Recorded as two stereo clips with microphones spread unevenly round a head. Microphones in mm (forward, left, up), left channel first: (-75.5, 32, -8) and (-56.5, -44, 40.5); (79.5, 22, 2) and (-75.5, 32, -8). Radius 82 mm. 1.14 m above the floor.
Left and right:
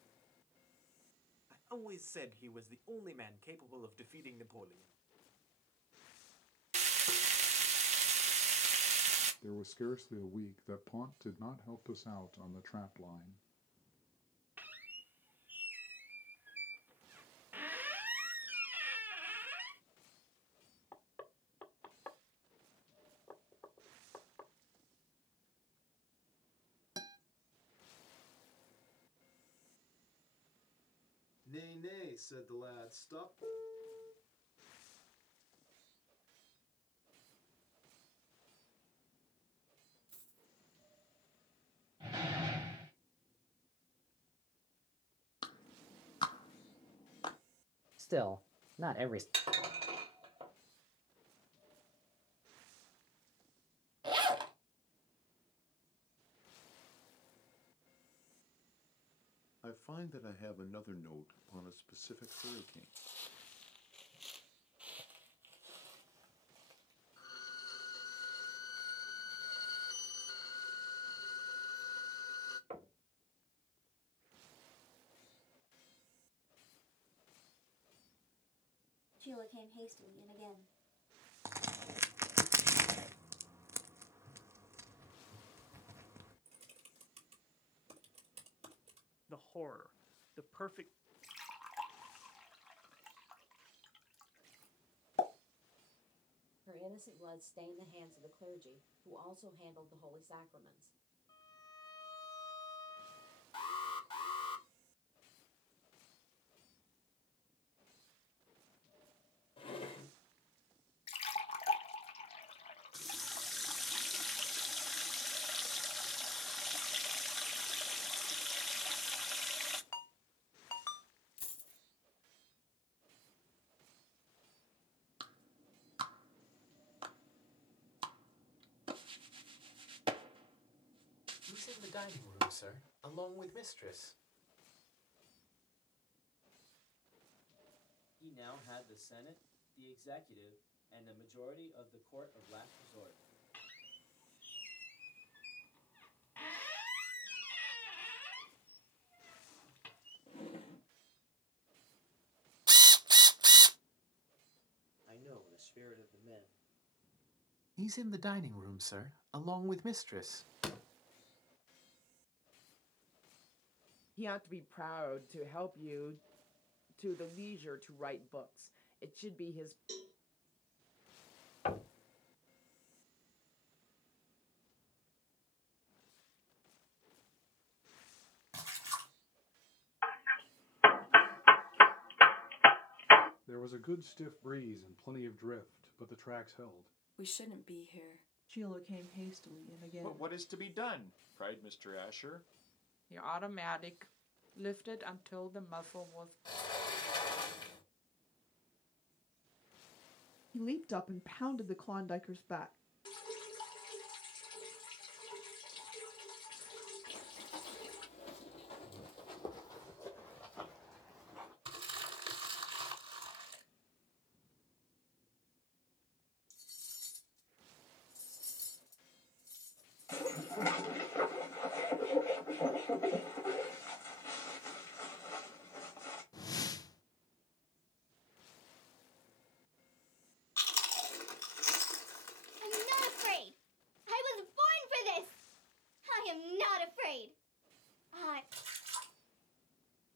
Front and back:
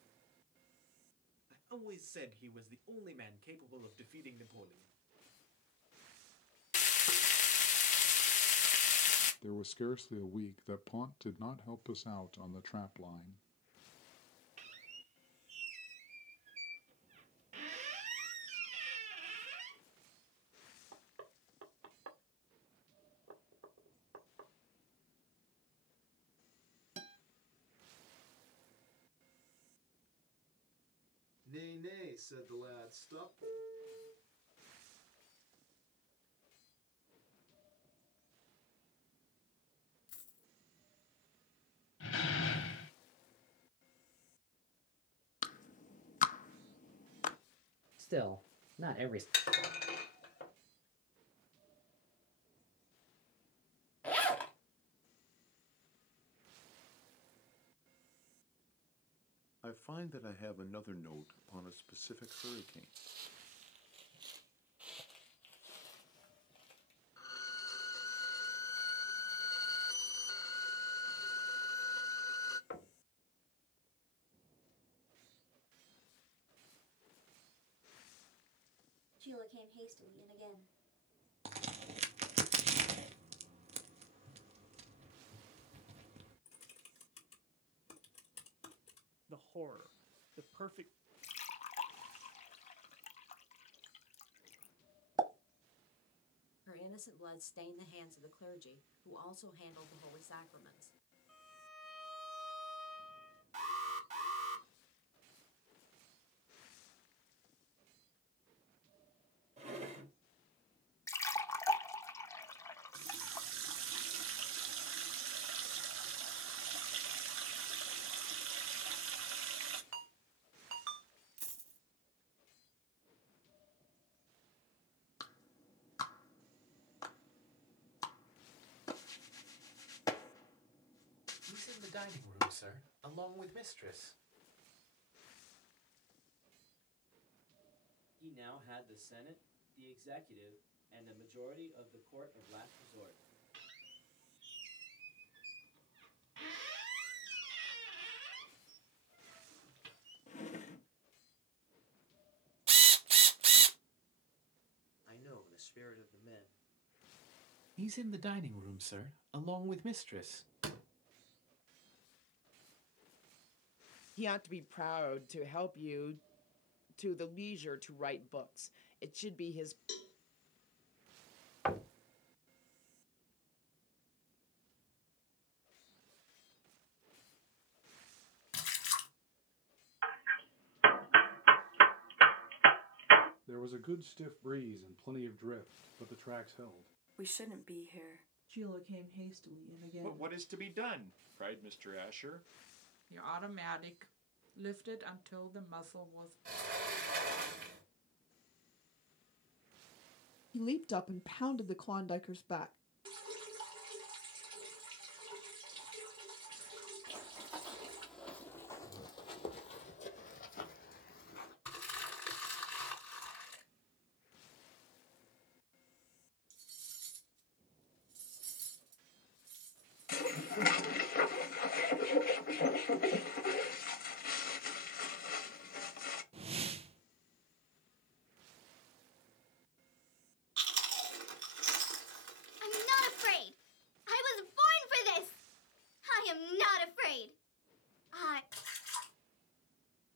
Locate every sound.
1.5 s a man speaking: 145° right, 1.7 m
6.7 s frying: 55° right, 1.1 m
9.4 s a man speaking: 55° left, 0.6 m
14.6 s a squeak: 130° right, 0.8 m
20.9 s knocking: straight behind, 2 m
27.0 s a guitar: 130° right, 0.7 m
31.4 s a man speaking: 155° left, 4 m
33.4 s a piano: 155° left, 1.7 m
40.1 s a dropped coin: 35° right, 3 m
42.0 s a door slam: 15° right, 1.6 m
45.4 s a clap: 40° left, 0.7 m
48.0 s a man speaking: 140° right, 0.8 m
49.3 s dishes clattering: 45° right, 2.5 m
54.0 s a zipper: 85° right, 1.3 m
59.6 s a man speaking: 75° left, 0.8 m
62.2 s footsteps: straight behind, 2 m; by 67.0 s 55° right, 2.5 m
67.2 s a violin: 70° left, 0.7 m
72.7 s knocking: 35° right, 1.3 m
79.2 s a woman speaking: 165° left, 3 m
81.5 s a crack: 125° right, 0.9 m
86.5 s typing on a keyboard: 65° right, 3 m
89.3 s a man speaking: 140° left, 0.7 m
91.2 s a splash: 30° right, 0.6 m
95.2 s a pop: 110° left, 1.6 m
96.7 s a woman speaking: 10° right, 1.5 m
101.3 s a violin: 85° left, 1.4 m
103.5 s an alarm: 130° left, 3 m
109.6 s a drawer: 125° left, 2.5 m
111.1 s a splash: 55° left, 0.8 m
112.9 s a running tap: 165° right, 1.3 m
119.9 s a ringtone: 170° left, 2.5 m
121.4 s a dropped coin: 130° left, 2.5 m
125.2 s a clap: 75° right, 1.1 m
131.5 s a man speaking: 155° left, 3.5 m
138.2 s a man speaking: 140° left, 3.5 m
143.5 s a squeak: 175° right, 2.5 m
150.3 s a drawer: 40° left, 0.7 m
152.7 s a drill: 125° right, 0.6 m
155.1 s a man speaking: 40° right, 2.5 m
157.8 s a man speaking: 125° right, 1.2 m
160.6 s a door slam: 170° right, 1.9 m
164.2 s a woman speaking: 45° left, 0.5 m
169.9 s a cowbell: 35° right, 1.7 m
171.7 s knocking: 80° left, 1.6 m
178.5 s a splash: 10° right, 1.6 m
180.0 s hammering: 165° left, 1.7 m
183.5 s a man speaking: 120° left, 1.1 m
187.2 s a woman speaking: 95° left, 1.4 m
188.5 s a woman speaking: straight behind, 1.7 m
190.0 s a man speaking: 135° left, 1.7 m
193.1 s a woman speaking: 170° left, 1.6 m
196.4 s a sliding door: 140° left, 3 m
200.5 s a woman speaking: 55° left, 0.7 m
203.1 s dripping: 115° left, 2 m
207.1 s running footsteps: 105° left, 1.7 m; by 211.6 s 15° right, 2 m
211.7 s crumpling: 85° right, 3.5 m
216.5 s cutlery clinking: 160° left, 2 m
220.1 s dishes clattering: 30° left, 1.1 m
226.3 s a whoosh: 125° left, 0.7 m
230.6 s chewing: 165° left, 2.5 m
232.6 s a shout: 35° right, 0.9 m
238.5 s a splash: 80° right, 3.5 m